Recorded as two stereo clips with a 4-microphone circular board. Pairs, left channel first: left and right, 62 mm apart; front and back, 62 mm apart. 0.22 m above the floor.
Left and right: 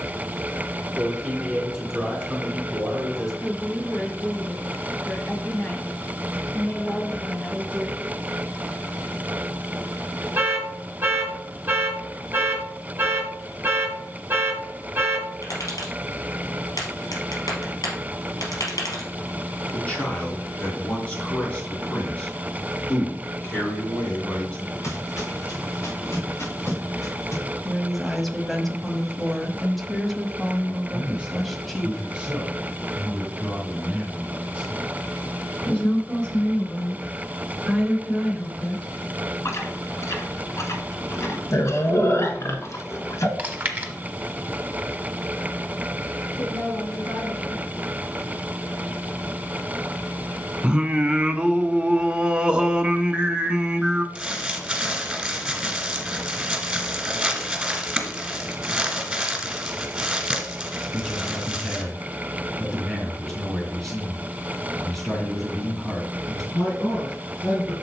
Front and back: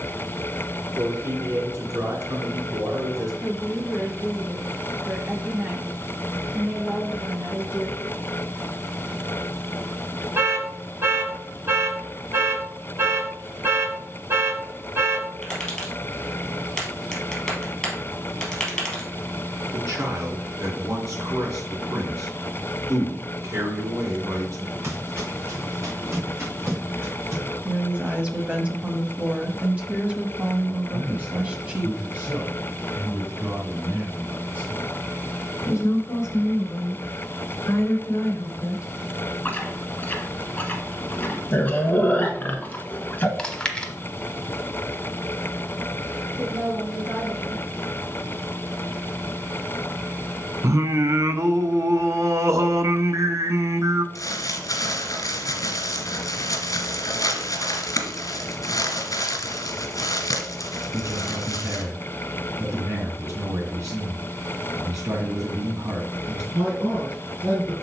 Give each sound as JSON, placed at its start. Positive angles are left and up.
{"t": 1.0, "sound": "a man speaking", "azimuth_deg": -170, "distance_m": 2.5}
{"t": 3.4, "sound": "a woman speaking", "azimuth_deg": 130, "distance_m": 1.3}
{"t": 10.3, "sound": "an alarm", "azimuth_deg": -145, "distance_m": 2.5}
{"t": 15.4, "sound": "tapping", "azimuth_deg": 80, "distance_m": 3.0}
{"t": 19.7, "sound": "a man speaking", "azimuth_deg": 155, "distance_m": 3.0}
{"t": 24.8, "sound": "footsteps", "azimuth_deg": 130, "distance_m": 2.5}
{"t": 27.6, "sound": "a woman speaking", "azimuth_deg": 175, "distance_m": 1.1}
{"t": 30.9, "sound": "a man speaking", "azimuth_deg": -150, "distance_m": 1.3}
{"t": 35.6, "sound": "a woman speaking", "azimuth_deg": 10, "distance_m": 1.6}
{"t": 39.5, "sound": "chewing", "azimuth_deg": 60, "distance_m": 1.0}
{"t": 43.4, "sound": "chewing", "azimuth_deg": -55, "distance_m": 1.0}
{"t": 46.4, "sound": "a woman speaking", "azimuth_deg": 110, "distance_m": 3.5}
{"t": 50.6, "sound": "singing", "azimuth_deg": -160, "distance_m": 0.6}
{"t": 54.1, "sound": "crumpling", "azimuth_deg": -10, "distance_m": 1.6}
{"t": 60.9, "sound": "a man speaking", "azimuth_deg": 175, "distance_m": 3.0}
{"t": 66.5, "sound": "a man speaking", "azimuth_deg": 120, "distance_m": 3.0}